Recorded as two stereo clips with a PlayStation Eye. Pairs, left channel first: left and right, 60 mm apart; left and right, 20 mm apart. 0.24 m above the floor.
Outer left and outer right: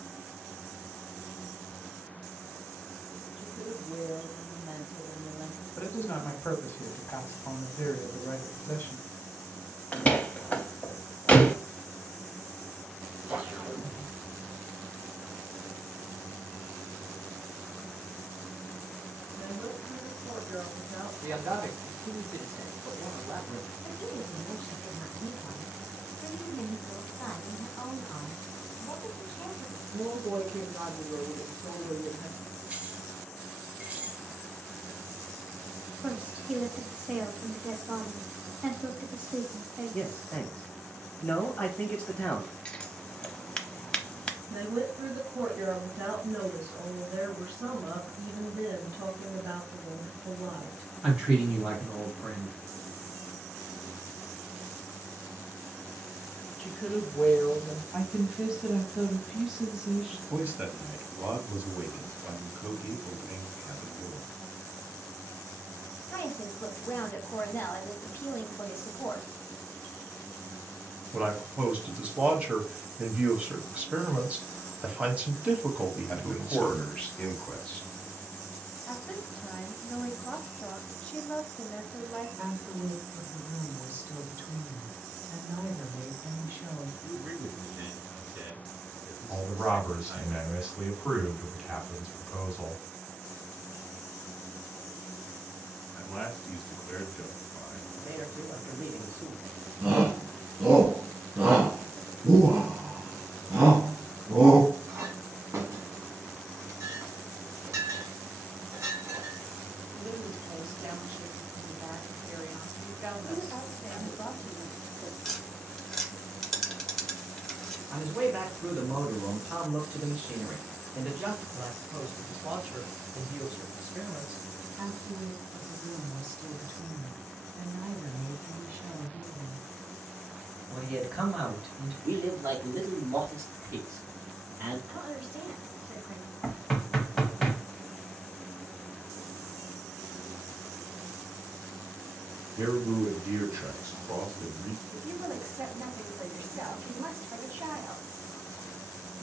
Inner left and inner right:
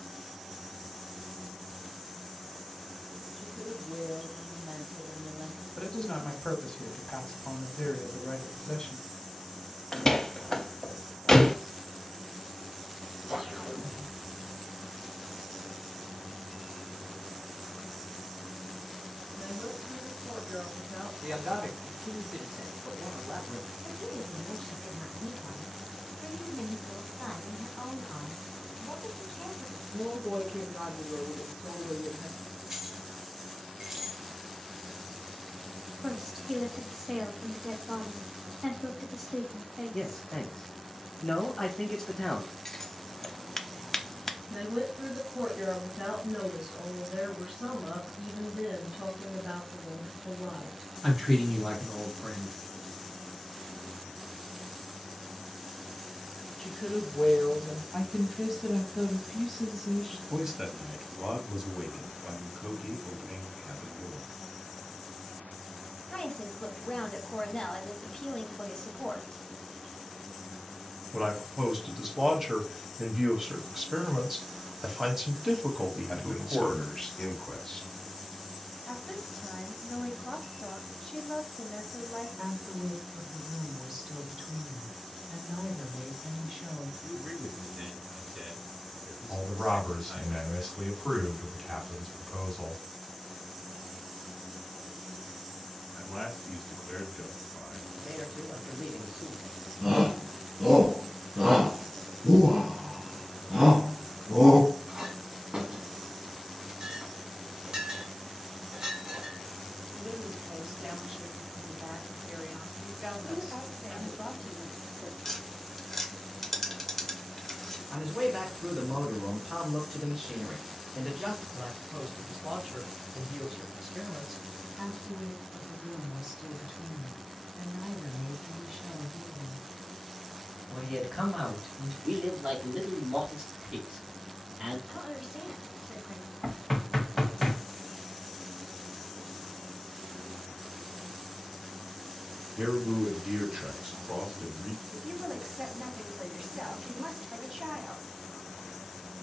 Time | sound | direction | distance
3.4 | a woman speaking | 25° right (ahead or behind) | 2.0 m
5.8 | a man speaking | 35° left (ahead or behind) | 1.2 m
9.9 | a door slam | 25° left (ahead or behind) | 0.6 m
13.3 | a whoosh | 30° right (ahead or behind) | 1.5 m
19.4 | a woman speaking | 35° right (ahead or behind) | 2 m
21.2 | a man speaking | 50° right (ahead or behind) | 1.6 m
23.8 | a woman speaking | 25° left (ahead or behind) | 1.6 m
29.8 | a woman speaking | 35° right (ahead or behind) | 2.5 m
32.6 | keys jangling | 25° right (ahead or behind) | 0.7 m
36.0 | a woman speaking | 20° right (ahead or behind) | 1.0 m
39.9 | a man speaking | 20° left (ahead or behind) | 1.2 m
42.6 | scissors | 15° left (ahead or behind) | 0.6 m
44.5 | a woman speaking | 40° right (ahead or behind) | 1.6 m
51.0 | a man speaking | 15° right (ahead or behind) | 1.3 m
56.6 | a woman speaking | 5° left (ahead or behind) | 1.4 m
57.9 | a woman speaking | 10° right (ahead or behind) | 1.3 m
60.3 | a man speaking | 30° right (ahead or behind) | 1.0 m
66.1 | a woman speaking | 40° left (ahead or behind) | 1.2 m
71.1 | a man speaking | 20° right (ahead or behind) | 0.9 m
76.1 | a man speaking | 15° left (ahead or behind) | 1.4 m
78.9 | a woman speaking | 15° left (ahead or behind) | 0.9 m
82.4 | a woman speaking | 35° right (ahead or behind) | 1.9 m
87.0 | a man speaking | 40° right (ahead or behind) | 2.5 m
89.3 | a man speaking | 10° right (ahead or behind) | 1.9 m
96.0 | a man speaking | 10° left (ahead or behind) | 1.8 m
98.0 | a man speaking | 35° right (ahead or behind) | 1.6 m
99.8 | a shout | 30° right (ahead or behind) | 1.9 m
104.9 | a clink | 55° right (ahead or behind) | 1.2 m
109.9 | a woman speaking | 50° right (ahead or behind) | 2.5 m
113.2 | a woman speaking | 25° left (ahead or behind) | 1.1 m
115.2 | tapping | 5° left (ahead or behind) | 1.0 m
117.9 | a man speaking | 20° right (ahead or behind) | 1.4 m
121.5 | a man speaking | 20° right (ahead or behind) | 1.5 m
124.8 | a woman speaking | 40° right (ahead or behind) | 2 m
130.7 | a man speaking | 10° right (ahead or behind) | 1.7 m
132.0 | a man speaking | 50° right (ahead or behind) | 2.5 m
134.9 | a woman speaking | 40° right (ahead or behind) | 2 m
136.4 | knocking | 10° left (ahead or behind) | 1.2 m
142.6 | a man speaking | 55° right (ahead or behind) | 2.5 m
144.9 | a woman speaking | 45° right (ahead or behind) | 1.4 m